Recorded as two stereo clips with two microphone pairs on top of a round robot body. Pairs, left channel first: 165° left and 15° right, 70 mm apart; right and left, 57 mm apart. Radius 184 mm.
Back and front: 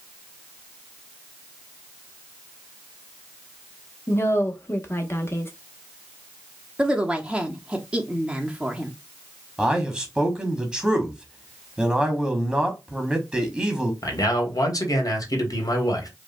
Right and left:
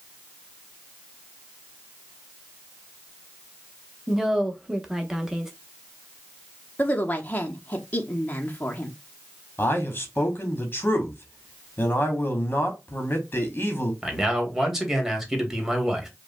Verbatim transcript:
No, replied Dantes. The little white hen had eaten them for him. I have spoken the truth, and I will not permit the evil. I now once again ask you to be my wife.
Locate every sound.
4.1 s a woman speaking: 175° left, 1.2 m
6.8 s a woman speaking: 60° right, 1.1 m
9.6 s a man speaking: 80° right, 1.6 m
14.0 s a man speaking: straight behind, 2 m